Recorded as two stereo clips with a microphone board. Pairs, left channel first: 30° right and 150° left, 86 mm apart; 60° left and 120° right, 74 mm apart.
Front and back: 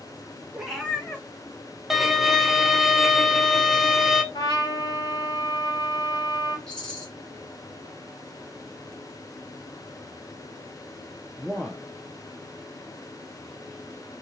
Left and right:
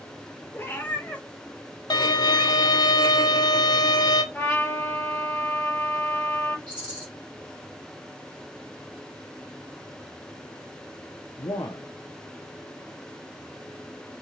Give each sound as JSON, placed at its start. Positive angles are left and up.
{"t": 0.5, "sound": "a cat meowing", "azimuth_deg": 70, "distance_m": 1.3}
{"t": 1.9, "sound": "a violin", "azimuth_deg": 60, "distance_m": 0.6}
{"t": 4.3, "sound": "a trumpet", "azimuth_deg": -5, "distance_m": 1.9}
{"t": 6.7, "sound": "a rattle", "azimuth_deg": -110, "distance_m": 2.5}
{"t": 11.4, "sound": "a man speaking", "azimuth_deg": 55, "distance_m": 0.7}